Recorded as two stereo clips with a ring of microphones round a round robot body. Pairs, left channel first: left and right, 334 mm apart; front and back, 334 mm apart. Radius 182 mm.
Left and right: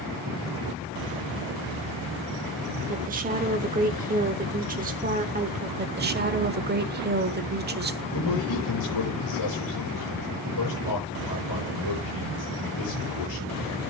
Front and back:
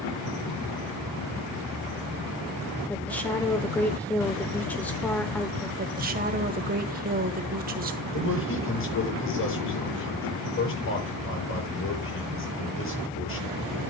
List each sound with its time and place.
2.9 s a woman speaking: 80° right, 0.9 m
5.8 s a woman speaking: 130° right, 1.2 m
8.1 s a man speaking: 50° left, 9 m